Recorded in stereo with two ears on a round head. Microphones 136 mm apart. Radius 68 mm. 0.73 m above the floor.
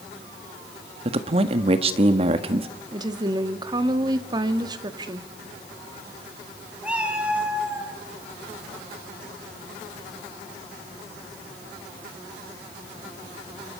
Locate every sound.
1.1 s a man speaking: 40° right (ahead or behind), 1.5 m
2.9 s a woman speaking: 30° right (ahead or behind), 1.3 m
6.8 s a cat meowing: 10° right (ahead or behind), 3.5 m